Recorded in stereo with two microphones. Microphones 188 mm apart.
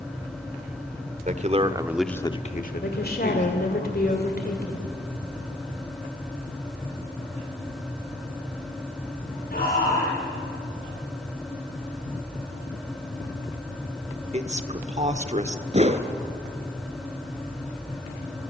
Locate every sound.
1.3 s a man speaking: 45° right (ahead or behind), 1.7 m; by 3.8 s 75° left (ahead or behind), 3 m
2.8 s a woman speaking: 55° left (ahead or behind), 2 m
9.5 s a shout: 50° left (ahead or behind), 5.5 m
14.3 s a woman speaking: 35° right (ahead or behind), 1.2 m
15.7 s a whoosh: 35° right (ahead or behind), 1.4 m